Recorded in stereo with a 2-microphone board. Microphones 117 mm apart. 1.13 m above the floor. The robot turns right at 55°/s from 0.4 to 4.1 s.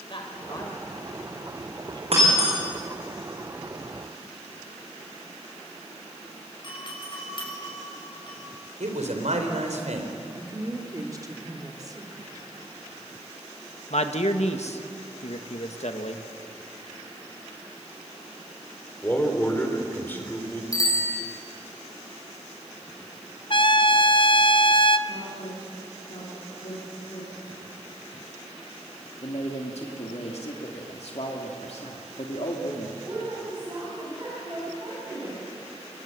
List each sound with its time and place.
0.1 s a man speaking: 45° left (ahead or behind), 5 m; by 2.0 s 45° right (ahead or behind), 5 m
2.1 s breaking glass: 55° right (ahead or behind), 9 m; by 2.6 s 80° right, 9 m
6.6 s a doorbell: 45° left (ahead or behind), 6.5 m
8.8 s a man speaking: 80° right, 4 m
10.3 s a woman speaking: 30° right (ahead or behind), 3 m
13.9 s a man speaking: 70° left (ahead or behind), 1.7 m
19.0 s a man speaking: 15° left (ahead or behind), 4 m
20.7 s a bicycle bell: 30° left (ahead or behind), 6.5 m
23.5 s a trumpet: 45° left (ahead or behind), 0.8 m
25.1 s a woman speaking: 60° left (ahead or behind), 10 m
29.2 s a man speaking: 65° left (ahead or behind), 2.5 m
33.0 s a woman speaking: 30° right (ahead or behind), 8 m